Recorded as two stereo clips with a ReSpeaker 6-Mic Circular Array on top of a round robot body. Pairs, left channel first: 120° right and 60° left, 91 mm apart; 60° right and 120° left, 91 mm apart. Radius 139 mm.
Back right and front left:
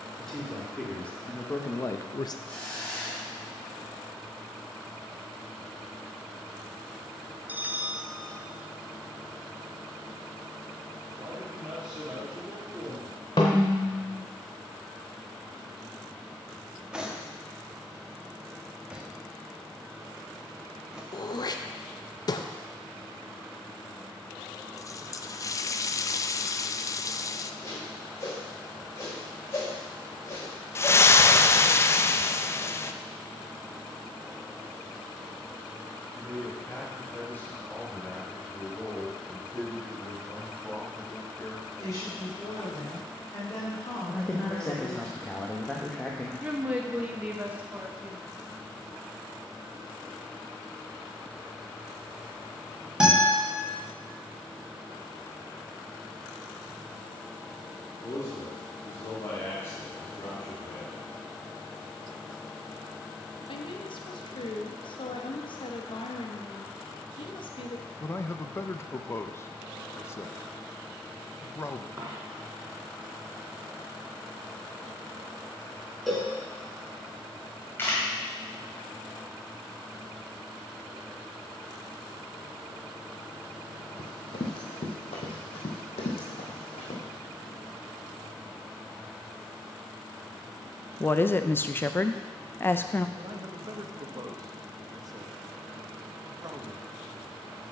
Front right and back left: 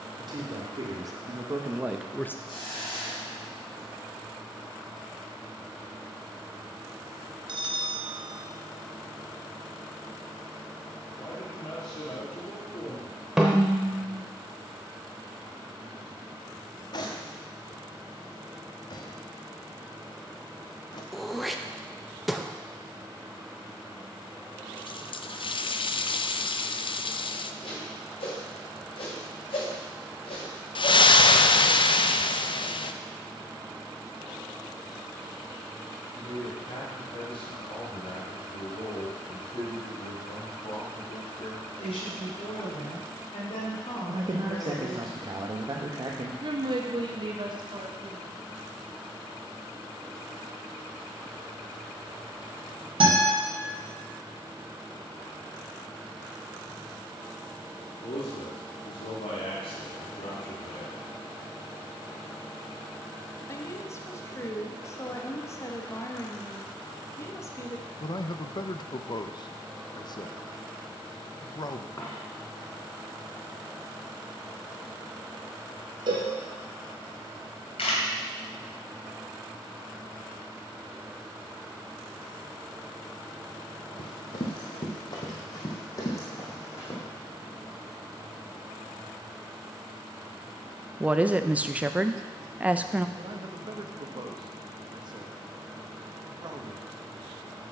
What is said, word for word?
No fucking light, of course. They should be doing that. And then come. I cannot accept his hospitality without retracting. Room would will you leave us for a few minutes? Elizabeth was home by accident and dropped her pen. I knew this was true, so I only said admiringly, you must be the... But I have a better to propose, I said. Raoul. What is it, Mister Shepard? Asked Colonel.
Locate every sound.
0.2 s a man speaking: 155° left, 3 m; by 2.4 s 110° right, 0.8 m
2.5 s a hiss: 45° right, 4.5 m
7.5 s a bell: 130° left, 1.1 m
11.2 s a man speaking: 20° right, 2.5 m
13.4 s a snare drum: 155° right, 0.6 m
16.9 s cutlery clinking: 20° right, 1.1 m
21.1 s throat clearing: 150° right, 0.9 m
24.8 s a running tap: 70° right, 0.6 m
27.6 s a whoosh: 60° right, 5.5 m
30.8 s a splash: 60° right, 0.7 m
36.1 s a man speaking: 50° right, 4.5 m
41.8 s a woman speaking: 70° right, 5 m
44.1 s a man speaking: 160° left, 1.2 m
46.4 s a woman speaking: 130° left, 1.9 m
53.0 s a guitar: 140° left, 3.5 m
58.0 s a man speaking: 60° right, 2 m
63.5 s a woman speaking: 115° right, 1.4 m
68.0 s a man speaking: 65° right, 0.8 m
72.0 s a dropped coin: straight ahead, 1.2 m
76.1 s a cowbell: 150° left, 1.5 m
77.8 s a camera shutter: 55° right, 2 m
84.0 s running footsteps: 85° right, 2 m; by 86.9 s 120° right, 3 m
91.0 s a woman speaking: 175° right, 0.7 m
93.2 s a man speaking: 100° left, 1.4 m